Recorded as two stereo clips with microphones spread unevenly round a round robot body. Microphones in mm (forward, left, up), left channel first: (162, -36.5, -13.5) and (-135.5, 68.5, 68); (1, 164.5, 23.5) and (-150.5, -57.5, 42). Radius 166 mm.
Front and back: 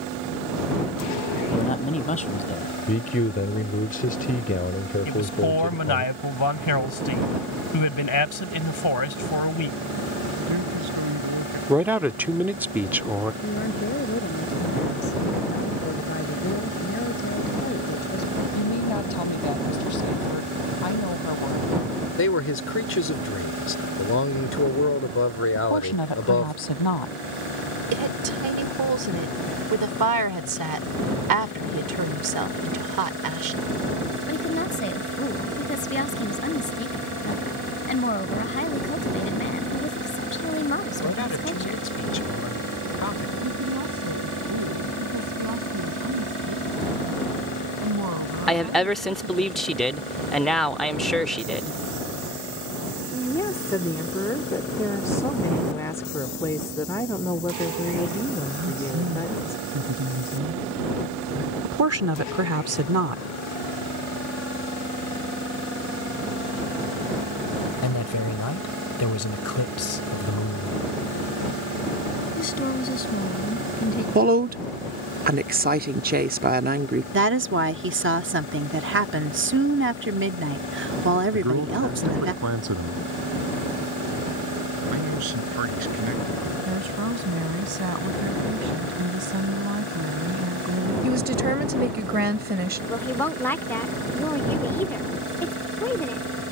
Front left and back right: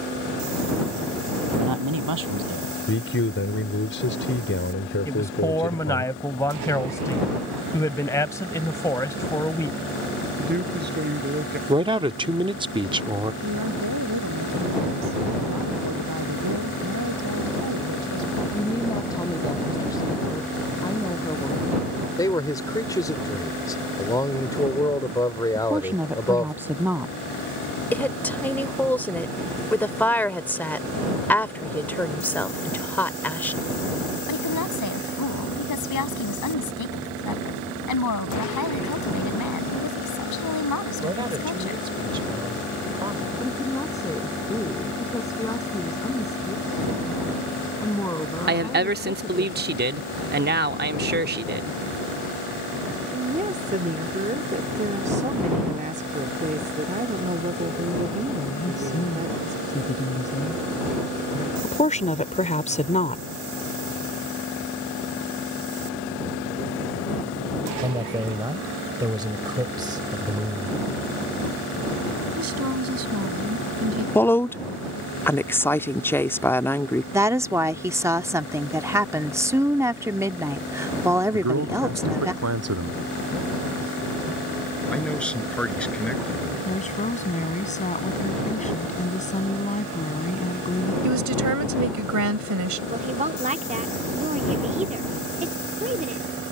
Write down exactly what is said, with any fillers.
There were not many mushrooms there. V Q then removes his tea gown and carefully goes to the It was poor, maniacal von Perelstein, who had been absent in the forest for a week. The Duke is going to look at... Write out a two-minute speech, or... They were his creatures of dreams, belonging to a world above reality. A portion of it above... perhaps had not. It had tiny holes in it where the fire had sat after he had turned himself into hot ashes. But he could not say a fool, because Sviazhsky was unmistakably clever, and moreover a highly cultivated man who was exceptionally modest with his culture. Speech. But he could not say a fool, because Sviazhsky was unmistakably clever, and moreover... I have ever since believed she did, and now I am sure she did. Yes, said the Emperor, but there are so many who ask for a place that I don't know whether there will be one here, but... A portion of it perhaps had not. And that very night, there was an eclipse of the moon. The stars are swollen. Followed an exciting chase by an angry... That is why he saw something that happened soon after midnight, while everybody else knew that. I know some parties connected. There's Rosemary sat with her patient in the Sunday library and gleamed. He was determined to make a grand finish. Well, he won't like that. Nor you either. It's poisonous.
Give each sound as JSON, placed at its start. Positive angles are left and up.
{"t": 1.5, "sound": "a man speaking", "azimuth_deg": -90}
{"t": 2.9, "sound": "a man speaking", "azimuth_deg": 25}
{"t": 5.0, "sound": "a man speaking", "azimuth_deg": -25}
{"t": 10.4, "sound": "a man speaking", "azimuth_deg": -175}
{"t": 11.7, "sound": "a man speaking", "azimuth_deg": -80}
{"t": 13.4, "sound": "a woman speaking", "azimuth_deg": -80}
{"t": 18.5, "sound": "a woman speaking", "azimuth_deg": -25}
{"t": 22.2, "sound": "a man speaking", "azimuth_deg": -20}
{"t": 25.6, "sound": "a woman speaking", "azimuth_deg": -40}
{"t": 27.9, "sound": "a woman speaking", "azimuth_deg": 135}
{"t": 34.3, "sound": "a woman speaking", "azimuth_deg": 45}
{"t": 41.0, "sound": "a man speaking", "azimuth_deg": -50}
{"t": 43.4, "sound": "a woman speaking", "azimuth_deg": 135}
{"t": 48.5, "sound": "a woman speaking", "azimuth_deg": -90}
{"t": 53.1, "sound": "a woman speaking", "azimuth_deg": -70}
{"t": 58.5, "sound": "a woman speaking", "azimuth_deg": 120}
{"t": 61.6, "sound": "a woman speaking", "azimuth_deg": 115}
{"t": 67.8, "sound": "a man speaking", "azimuth_deg": -45}
{"t": 72.4, "sound": "a woman speaking", "azimuth_deg": -80}
{"t": 74.2, "sound": "a woman speaking", "azimuth_deg": 110}
{"t": 77.1, "sound": "a woman speaking", "azimuth_deg": 160}
{"t": 81.3, "sound": "a man speaking", "azimuth_deg": -155}
{"t": 84.9, "sound": "a man speaking", "azimuth_deg": 140}
{"t": 86.7, "sound": "a woman speaking", "azimuth_deg": 120}
{"t": 91.0, "sound": "a woman speaking", "azimuth_deg": -130}
{"t": 92.9, "sound": "a woman speaking", "azimuth_deg": -75}